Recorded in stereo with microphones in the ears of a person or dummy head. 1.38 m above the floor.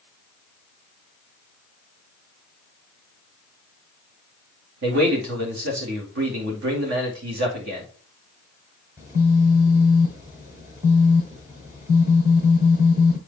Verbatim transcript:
They waited till the necessity of breathing would bring the manatees up again.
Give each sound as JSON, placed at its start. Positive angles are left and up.
{"t": 4.8, "sound": "a man speaking", "side_deg": -60, "distance_m": 2.5}
{"t": 9.0, "sound": "a phone buzzing", "side_deg": -15, "distance_m": 1.4}